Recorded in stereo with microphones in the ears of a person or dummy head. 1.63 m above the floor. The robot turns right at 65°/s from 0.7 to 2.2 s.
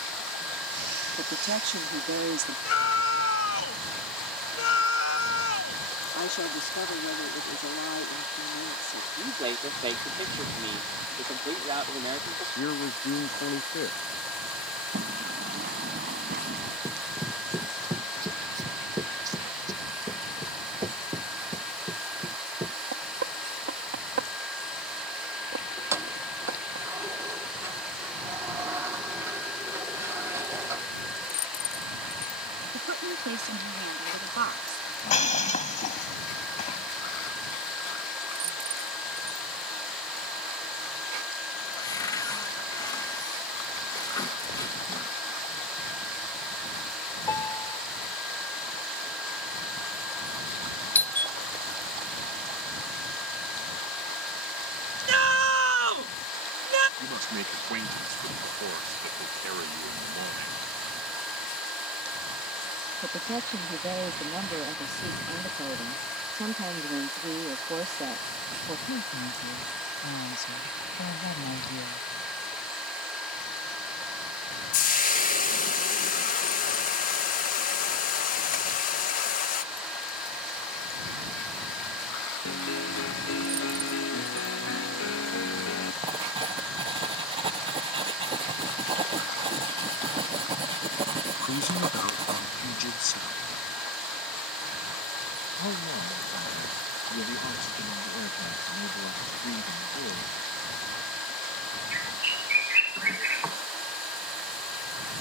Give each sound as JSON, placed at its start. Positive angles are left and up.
{"t": 1.2, "sound": "a woman speaking", "azimuth_deg": -140}
{"t": 2.6, "sound": "a scream", "side_deg": 85}
{"t": 6.2, "sound": "a woman speaking", "side_deg": 80}
{"t": 9.2, "sound": "a man speaking", "side_deg": -30}
{"t": 12.6, "sound": "a man speaking", "side_deg": 55}
{"t": 14.9, "sound": "a sliding door", "side_deg": -55}
{"t": 16.9, "sound": "running footsteps", "side_deg": -20}
{"t": 22.9, "sound": "knocking", "side_deg": -65}
{"t": 25.8, "sound": "keys jangling", "side_deg": -15}
{"t": 32.7, "sound": "a woman speaking", "side_deg": -75}
{"t": 35.0, "sound": "breaking glass", "side_deg": 40}
{"t": 41.8, "sound": "a cupboard door", "side_deg": 20}
{"t": 47.3, "sound": "a piano", "side_deg": 15}
{"t": 51.0, "sound": "a doorbell", "side_deg": 10}
{"t": 55.1, "sound": "a scream", "side_deg": -80}
{"t": 57.0, "sound": "a man speaking", "side_deg": -75}
{"t": 63.0, "sound": "a woman speaking", "side_deg": -25}
{"t": 68.9, "sound": "a woman speaking", "side_deg": 85}
{"t": 74.7, "sound": "frying", "side_deg": 50}
{"t": 82.5, "sound": "a piano", "side_deg": 75}
{"t": 86.0, "sound": "writing", "side_deg": -30}
{"t": 91.4, "sound": "a man speaking", "side_deg": 80}
{"t": 95.6, "sound": "a man speaking", "side_deg": 85}
{"t": 101.9, "sound": "a bird", "side_deg": -10}